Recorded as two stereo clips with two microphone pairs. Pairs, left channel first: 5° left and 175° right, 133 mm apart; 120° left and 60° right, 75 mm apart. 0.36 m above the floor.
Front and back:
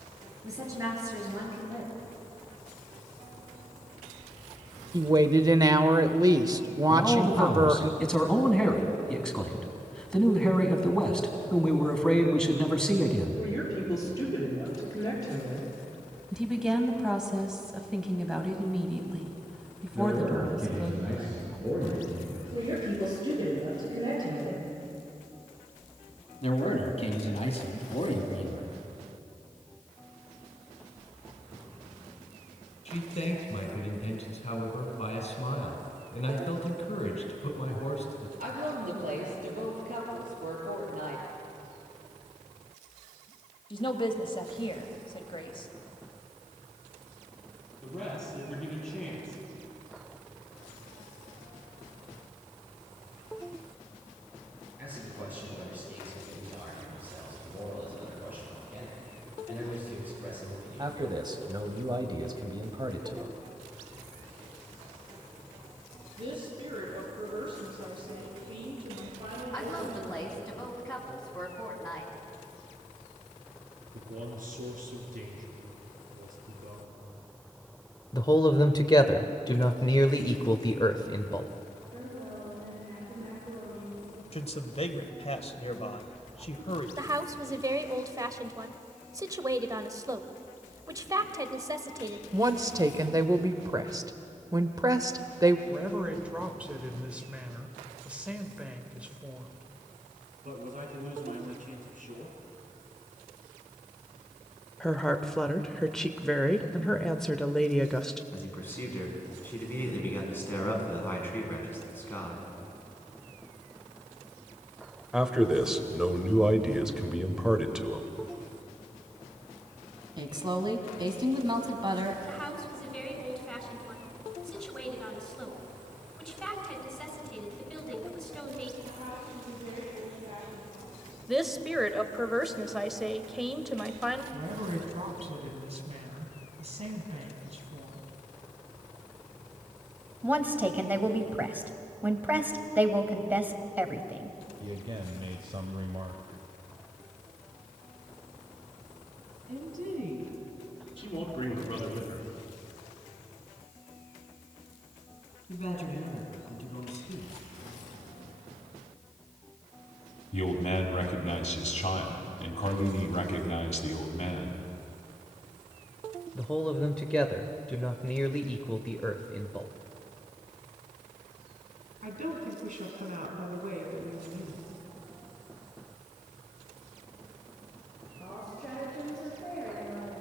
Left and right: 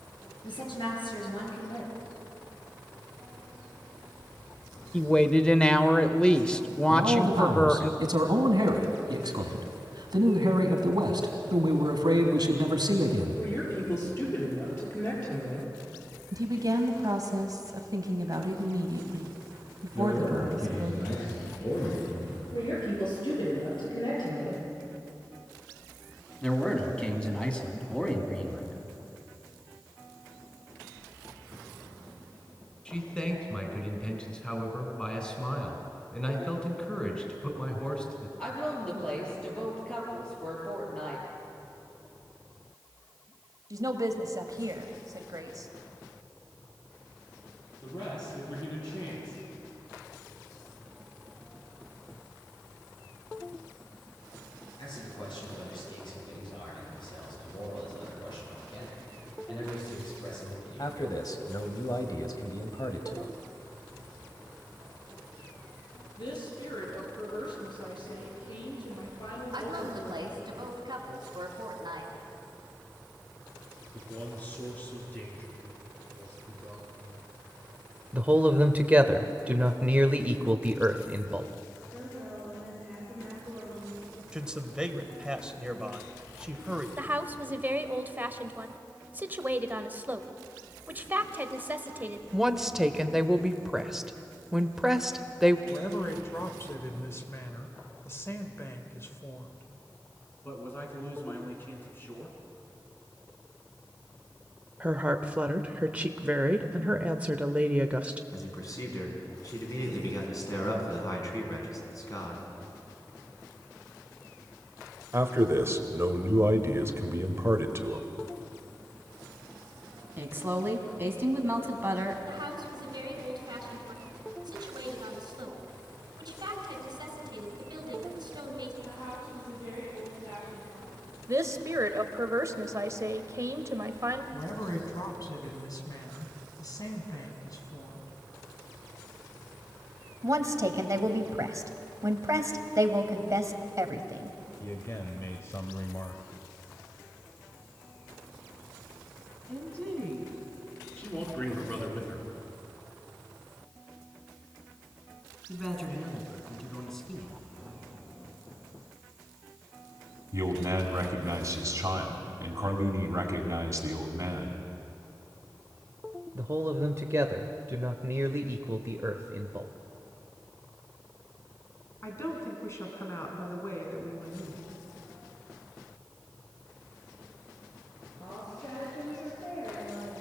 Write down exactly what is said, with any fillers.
With such masters, one can live. He waited an hour at least, watching for Burton. It's our own Harry, he exclaimed. The new Harry of the West, whom we were afraid we should never see again. Were your people stupid enough to connect him with? And he began the process of thinking about it immediately, before the door was closed. Were your people stupid enough to connect him with? There were no kings in Iceland or in Greenland. She thanked my good intentions, however, by a smile, and I felt encouraged to put my horse to the... I've loaned the place to both couples for a fortnight. She's no business up here, said Grace. The rest never get a chance. That's a question of whether states and things are themselves moral is another question altogether, and there goes to expressing it. After this, no new ideas can be imparted to them. This spirit of perverseness, I say, came to my final... I loaned the place to both couples for a fortnight. The one source of danger was the dark. The whole of them together do not nearly equal the earth in bulk. Should some vagrant pass nearby, she hurried. The house was a very old-fashioned one, situated on a slope, which fact had necessitated... Once taken, they will be pressed. When pressed, they... Wherever it drops it in this manner, a sandbank is formed. But was I to lose my reaching for sure? Her heart fluttered, her cheek varied, and her answer to Lady Augusta. As he perceived her, she immediately began to stare up at the high tree branches in the sky. After this, no new ideas can be imparted to him. Bake slowly, basting with melted butter. The house was a very old-fashioned one, situated on a slope, which fact had necessitated the building of a stone base. This spirit of perverseness, I say, came to my final... Wherever it drops it in this manner, the same thing is formed. Once taken, they will be pressed. When pressed, they will confess everything. He again made some remark. Indeed. She won't bring her brother with her. Too bad to have her come to North Sea. The old man recognized his child, and Carlini recognized the old man. The whole of them together do not nearly equal the earth in bulk. I don't think we shall come out by the way that we need.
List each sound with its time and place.
0.4 s a woman speaking: 120° left, 6.5 m
4.9 s a woman speaking: 175° right, 0.9 m
6.9 s a man speaking: 80° right, 3 m
13.4 s a woman speaking: 70° left, 6.5 m
16.3 s a woman speaking: 90° right, 3 m
19.9 s a man speaking: 105° left, 6 m
22.5 s a woman speaking: 130° left, 7.5 m
26.4 s a man speaking: 45° left, 2.5 m
32.9 s a man speaking: 40° left, 3 m
38.4 s a woman speaking: 165° right, 6.5 m
43.7 s a woman speaking: 35° right, 1.9 m
47.8 s a man speaking: 90° left, 9 m
54.8 s a man speaking: 110° left, 9.5 m
60.8 s a man speaking: 135° left, 1.6 m
66.2 s a woman speaking: 135° left, 6.5 m
69.5 s a woman speaking: 75° right, 3 m
73.9 s a man speaking: 170° right, 5 m
78.1 s a man speaking: 10° right, 1.0 m
81.9 s a woman speaking: 155° right, 5.5 m
84.3 s a man speaking: 15° left, 1.6 m
87.0 s a woman speaking: 115° right, 1.2 m
92.3 s a woman speaking: 140° right, 1.1 m
95.7 s a man speaking: 110° left, 1.6 m
100.4 s a man speaking: straight behind, 4.5 m
104.8 s a woman speaking: 70° right, 0.8 m
108.3 s a man speaking: 80° left, 4 m
115.1 s a man speaking: 90° right, 1.5 m
120.2 s a woman speaking: 120° right, 2.5 m
122.3 s a woman speaking: 80° right, 4.5 m
128.8 s a woman speaking: 140° left, 9 m
131.3 s a woman speaking: 85° right, 1.3 m
134.3 s a man speaking: 150° left, 3 m
140.2 s a woman speaking: 100° right, 1.7 m
144.6 s a man speaking: 155° left, 1.2 m
149.5 s a woman speaking: 170° right, 3.5 m
151.0 s a man speaking: 55° left, 4 m
155.5 s a man speaking: 40° left, 3.5 m
160.3 s a man speaking: 20° right, 2.0 m
166.3 s a man speaking: 70° right, 1.0 m
172.0 s a woman speaking: 175° left, 3.5 m
178.2 s a woman speaking: 90° left, 5.5 m